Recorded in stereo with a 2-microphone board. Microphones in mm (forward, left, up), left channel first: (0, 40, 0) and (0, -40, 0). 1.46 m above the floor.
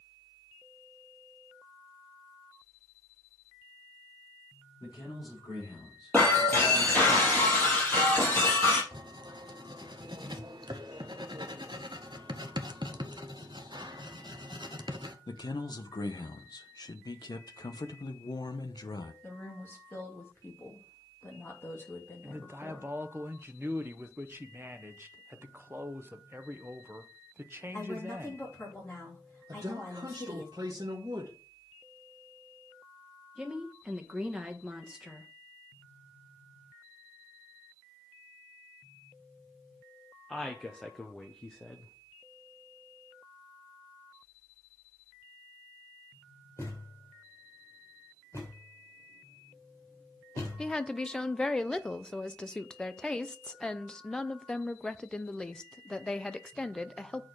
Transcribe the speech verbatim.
The kennels of greyhounds. The kennels of greyhounds should be kept comfortably warm and dry. The room was filled with people, but not those who had been there. And the before. Diabolical ingenuity with which he managed, at the close of every over, to change his end. I wear nothing but purple now. A I dark constable place in a wood. Jimmy and the Green-Eyed Monster. I guess I can wait, he said. He had to be shown very little so as to suit their tastes, and none of them regretted in the least that they had extended a help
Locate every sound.
4.8 s a man speaking: 65° left (ahead or behind), 5 m
6.1 s breaking glass: 25° left (ahead or behind), 3 m
8.9 s writing: 65° right (ahead or behind), 0.8 m
15.3 s a man speaking: 60° left (ahead or behind), 0.8 m
19.2 s a woman speaking: 30° left (ahead or behind), 1.9 m
22.2 s a man speaking: 25° right (ahead or behind), 0.8 m
27.7 s a woman speaking: 30° left (ahead or behind), 3.5 m
29.5 s a man speaking: 55° right (ahead or behind), 1.2 m
33.4 s a woman speaking: 10° right (ahead or behind), 1.2 m
40.3 s a woman speaking: 5° left (ahead or behind), 0.7 m
46.6 s a thud: 40° left (ahead or behind), 2.5 m
50.6 s a woman speaking: 10° left (ahead or behind), 0.5 m